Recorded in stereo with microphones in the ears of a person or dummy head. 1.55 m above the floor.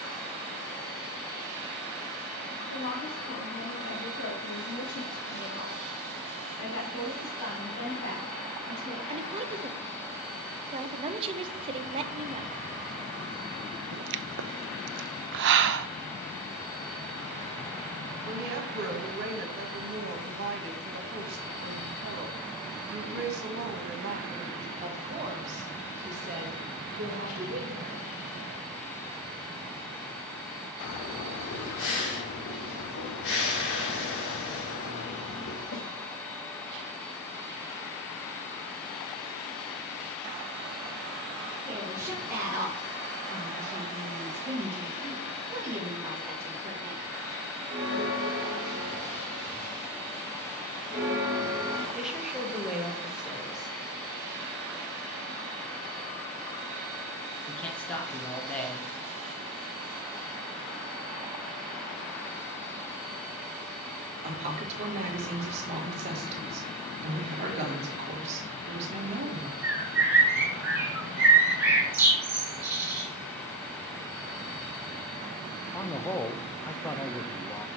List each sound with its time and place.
2.7 s a woman speaking: 45° left (ahead or behind), 1.8 m; by 9.0 s 85° left, 4.5 m
9.1 s a woman speaking: 35° right (ahead or behind), 0.8 m
13.9 s a pop: 65° right (ahead or behind), 0.6 m
18.2 s a woman speaking: 60° right (ahead or behind), 1.7 m
24.8 s a woman speaking: 40° right (ahead or behind), 2 m
30.8 s breathing: 70° left (ahead or behind), 2.5 m
35.7 s a snare drum: 70° left (ahead or behind), 2 m
41.6 s a woman speaking: 15° right (ahead or behind), 1.7 m
47.7 s a bell: 20° right (ahead or behind), 3 m
52.0 s a woman speaking: centre (ahead or behind), 1.4 m
57.5 s a man speaking: 10° left (ahead or behind), 1.5 m
64.2 s a woman speaking: 35° right (ahead or behind), 1.8 m
69.6 s a bird: 10° right (ahead or behind), 2.0 m
75.7 s a man speaking: 15° left (ahead or behind), 0.7 m